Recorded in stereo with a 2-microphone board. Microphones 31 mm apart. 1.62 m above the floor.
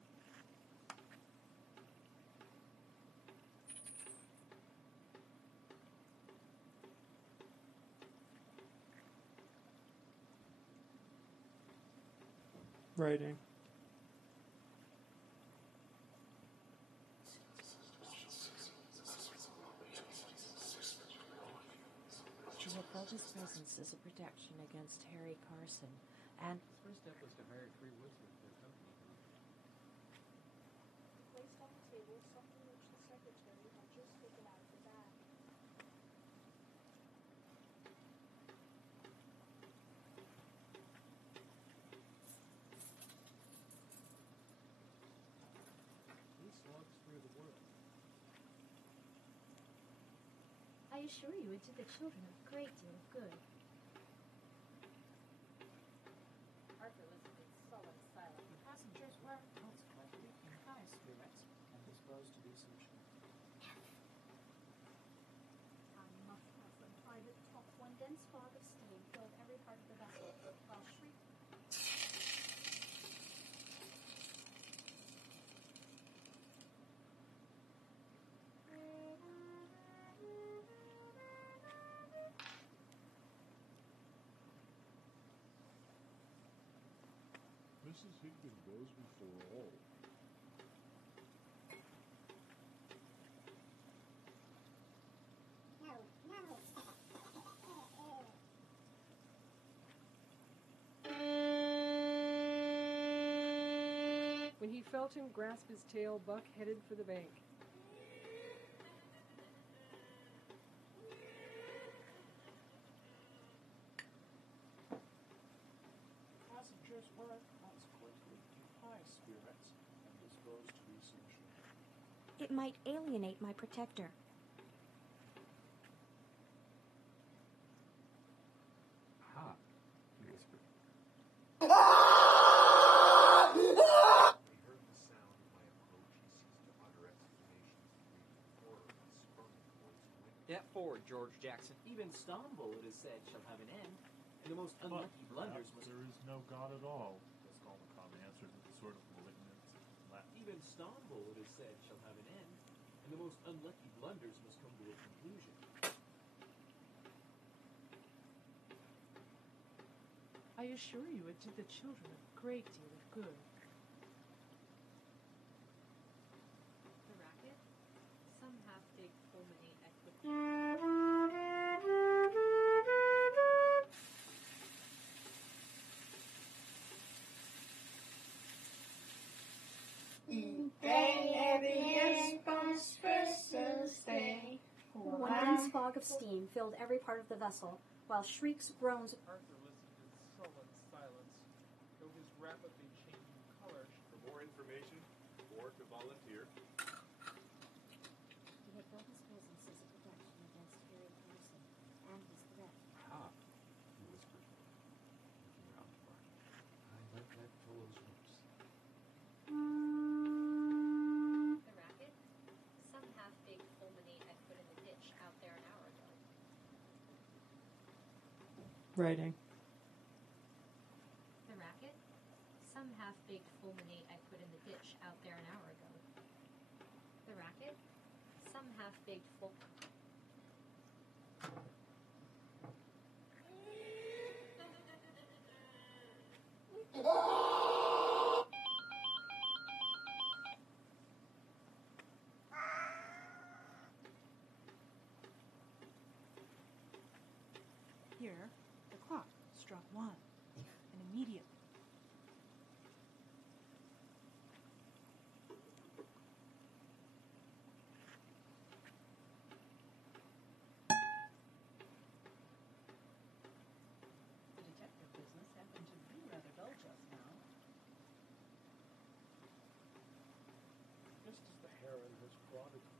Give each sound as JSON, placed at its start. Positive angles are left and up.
{"t": 0.9, "sound": "crushing", "side_deg": -15, "distance_m": 0.8}
{"t": 3.7, "sound": "a dropped coin", "side_deg": 25, "distance_m": 1.2}
{"t": 10.4, "sound": "writing", "side_deg": 5, "distance_m": 0.6}
{"t": 17.2, "sound": "whispering", "side_deg": 25, "distance_m": 2.5}
{"t": 22.6, "sound": "a woman speaking", "side_deg": -50, "distance_m": 0.6}
{"t": 26.7, "sound": "a man speaking", "side_deg": 60, "distance_m": 0.7}
{"t": 31.2, "sound": "a woman speaking", "side_deg": 65, "distance_m": 2.5}
{"t": 42.2, "sound": "keys jangling", "side_deg": -45, "distance_m": 1.2}
{"t": 46.4, "sound": "a man speaking", "side_deg": -10, "distance_m": 0.9}
{"t": 50.9, "sound": "a woman speaking", "side_deg": 40, "distance_m": 1.4}
{"t": 56.8, "sound": "a woman speaking", "side_deg": 40, "distance_m": 2.5}
{"t": 58.5, "sound": "a woman speaking", "side_deg": 55, "distance_m": 2.5}
{"t": 63.6, "sound": "whispering", "side_deg": 15, "distance_m": 2.0}
{"t": 66.0, "sound": "a woman speaking", "side_deg": 85, "distance_m": 2.0}
{"t": 67.8, "sound": "a woman speaking", "side_deg": 25, "distance_m": 1.3}
{"t": 70.1, "sound": "a bird", "side_deg": 5, "distance_m": 1.3}
{"t": 71.7, "sound": "frying", "side_deg": -60, "distance_m": 1.1}
{"t": 78.7, "sound": "a flute", "side_deg": 55, "distance_m": 2.0}
{"t": 82.4, "sound": "a dropped coin", "side_deg": -10, "distance_m": 1.2}
{"t": 87.8, "sound": "a man speaking", "side_deg": -30, "distance_m": 0.6}
{"t": 91.7, "sound": "cutlery clinking", "side_deg": 70, "distance_m": 2.0}
{"t": 95.8, "sound": "a cough", "side_deg": 25, "distance_m": 0.9}
{"t": 101.0, "sound": "a violin", "side_deg": -15, "distance_m": 1.3}
{"t": 104.6, "sound": "a woman speaking", "side_deg": -15, "distance_m": 0.5}
{"t": 107.7, "sound": "laughter", "side_deg": 70, "distance_m": 2.0}
{"t": 114.0, "sound": "tapping", "side_deg": 30, "distance_m": 0.7}
{"t": 116.3, "sound": "a woman speaking", "side_deg": 60, "distance_m": 2.0}
{"t": 122.4, "sound": "a woman speaking", "side_deg": 10, "distance_m": 0.5}
{"t": 129.2, "sound": "a man speaking", "side_deg": 80, "distance_m": 1.7}
{"t": 131.6, "sound": "a scream", "side_deg": 70, "distance_m": 0.6}
{"t": 134.4, "sound": "a man speaking", "side_deg": 70, "distance_m": 2.5}
{"t": 140.5, "sound": "a man speaking", "side_deg": -35, "distance_m": 0.7}
{"t": 141.8, "sound": "a man speaking", "side_deg": 70, "distance_m": 1.3}
{"t": 144.9, "sound": "a man speaking", "side_deg": -70, "distance_m": 1.2}
{"t": 150.3, "sound": "a man speaking", "side_deg": 85, "distance_m": 1.4}
{"t": 155.8, "sound": "a clap", "side_deg": 60, "distance_m": 1.3}
{"t": 160.6, "sound": "a woman speaking", "side_deg": 30, "distance_m": 0.7}
{"t": 167.1, "sound": "a woman speaking", "side_deg": 35, "distance_m": 2.0}
{"t": 170.2, "sound": "a flute", "side_deg": 50, "distance_m": 0.5}
{"t": 173.9, "sound": "frying", "side_deg": 35, "distance_m": 1.9}
{"t": 180.3, "sound": "singing", "side_deg": 70, "distance_m": 0.8}
{"t": 185.2, "sound": "a woman speaking", "side_deg": 65, "distance_m": 1.5}
{"t": 189.3, "sound": "a woman speaking", "side_deg": -35, "distance_m": 1.1}
{"t": 194.1, "sound": "a man speaking", "side_deg": -5, "distance_m": 1.5}
{"t": 196.8, "sound": "chewing", "side_deg": 55, "distance_m": 2.5}
{"t": 198.6, "sound": "a woman speaking", "side_deg": -35, "distance_m": 1.3}
{"t": 202.9, "sound": "a man speaking", "side_deg": -30, "distance_m": 1.6}
{"t": 209.5, "sound": "a flute", "side_deg": -55, "distance_m": 1.0}
{"t": 211.7, "sound": "a woman speaking", "side_deg": 25, "distance_m": 3.0}
{"t": 216.6, "sound": "writing", "side_deg": -5, "distance_m": 1.0}
{"t": 221.5, "sound": "a woman speaking", "side_deg": 0, "distance_m": 2.0}
{"t": 227.3, "sound": "a woman speaking", "side_deg": 60, "distance_m": 1.1}
{"t": 229.6, "sound": "a microwave", "side_deg": 10, "distance_m": 0.9}
{"t": 231.4, "sound": "a crack", "side_deg": -40, "distance_m": 1.1}
{"t": 233.4, "sound": "laughter", "side_deg": 40, "distance_m": 2.5}
{"t": 236.9, "sound": "a scream", "side_deg": 35, "distance_m": 1.9}
{"t": 238.5, "sound": "a ringtone", "side_deg": -30, "distance_m": 0.5}
{"t": 242.5, "sound": "a cat meowing", "side_deg": 25, "distance_m": 0.8}
{"t": 248.2, "sound": "a woman speaking", "side_deg": -35, "distance_m": 0.6}
{"t": 250.6, "sound": "breathing", "side_deg": -35, "distance_m": 1.4}
{"t": 255.5, "sound": "a rattle", "side_deg": 10, "distance_m": 1.5}
{"t": 260.9, "sound": "a guitar", "side_deg": -75, "distance_m": 0.5}
{"t": 264.6, "sound": "a woman speaking", "side_deg": 25, "distance_m": 1.1}
{"t": 271.2, "sound": "a man speaking", "side_deg": 40, "distance_m": 1.4}